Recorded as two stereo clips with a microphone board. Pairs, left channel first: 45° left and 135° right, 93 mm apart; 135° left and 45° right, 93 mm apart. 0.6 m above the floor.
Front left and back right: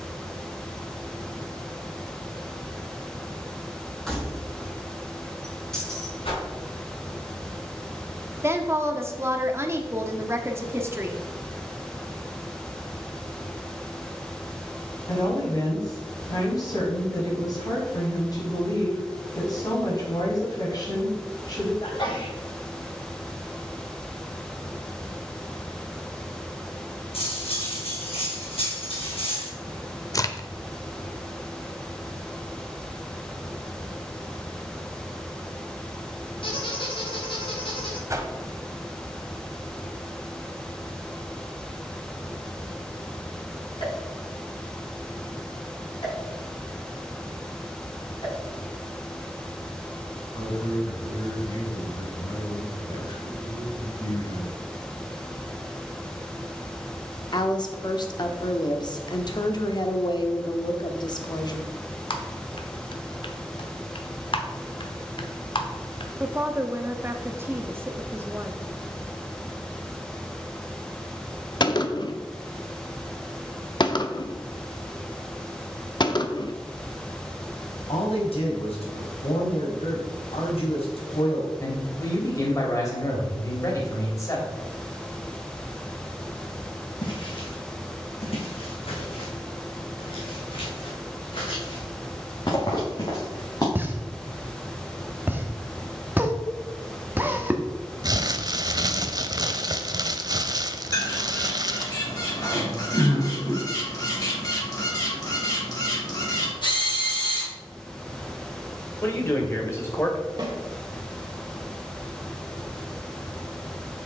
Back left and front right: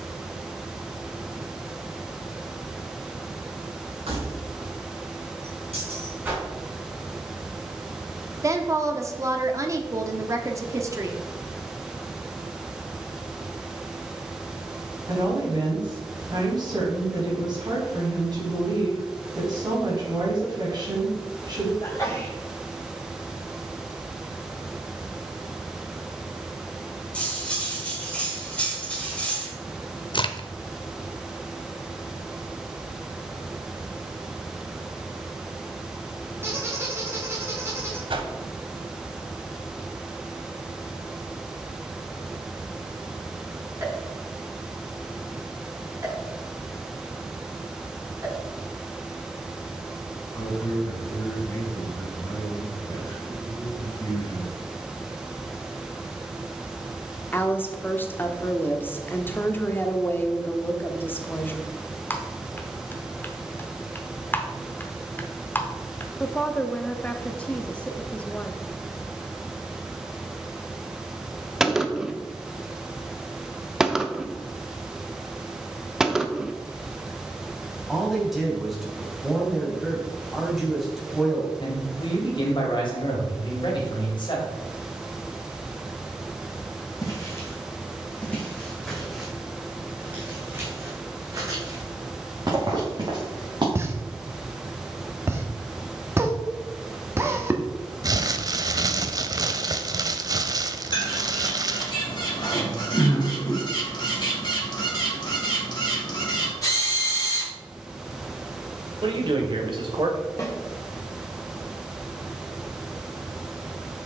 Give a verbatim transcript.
Then followed a slaughter unequaled in the records of history. At all events, I am certain that it was hard for him to believe that so much wise affection should However, as there remained in my own heart a little confusion. Alice pursed up her lips and turned her head away with a look of displeasure. Her father went up after tea to sit with his wife. All they did was to perform their very arduous toil. And will you begin by rising early and be ready for me at seven? What are you doing here, Missus Cork?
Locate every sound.
4.1 s keys jangling: 40° right, 4.5 m
6.2 s a whoosh: 25° left, 3.5 m
8.4 s a woman speaking: 85° right, 1.0 m
15.1 s a woman speaking: straight ahead, 4.5 m
21.8 s a sneeze: 75° left, 3 m
27.1 s cutlery clinking: 55° left, 3.5 m
30.1 s a crack: 100° left, 0.7 m
36.4 s a squeak: 20° left, 2.5 m
38.1 s a whoosh: 75° right, 1.2 m
43.8 s a pop: 10° left, 4 m
50.3 s a man speaking: 90° left, 3.5 m
57.3 s a woman speaking: 70° left, 1.1 m
62.1 s typing on a keyboard: 65° left, 1.0 m
66.2 s a woman speaking: 165° right, 0.6 m
71.6 s a gunshot: 40° left, 0.7 m
77.9 s a man speaking: 45° left, 3 m
81.6 s a man speaking: 100° left, 2.5 m
87.0 s footsteps: 80° left, 2.5 m; by 93.7 s 5° right, 4 m
93.8 s a pop: 85° right, 1.0 m
98.0 s crumpling: 90° right, 0.7 m
100.9 s a bird: 95° left, 3 m
106.6 s a drill: 80° left, 2.5 m
109.0 s a man speaking: 15° right, 1.9 m
110.4 s a snare drum: 170° right, 2.0 m